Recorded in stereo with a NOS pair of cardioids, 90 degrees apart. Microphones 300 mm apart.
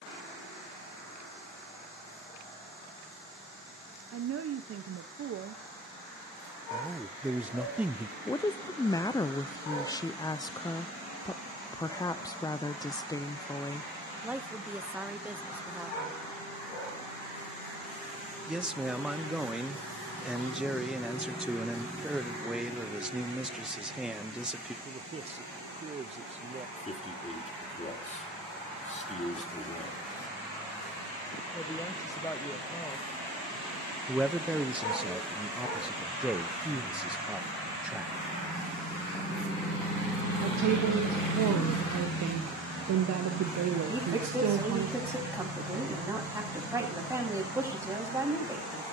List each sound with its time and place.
4.1 s a woman speaking: 50° right, 1.1 m
6.7 s a man speaking: 5° right, 0.5 m
8.3 s a woman speaking: 10° left, 0.5 m
14.2 s a woman speaking: 5° right, 0.6 m
18.5 s a man speaking: 5° right, 0.8 m
24.9 s a man speaking: 20° right, 0.6 m
26.8 s a man speaking: 20° left, 3 m
31.5 s a woman speaking: 10° left, 1.1 m
34.1 s a man speaking: 5° right, 0.8 m
40.4 s a woman speaking: 70° right, 1.5 m
43.9 s a woman speaking: 10° right, 9 m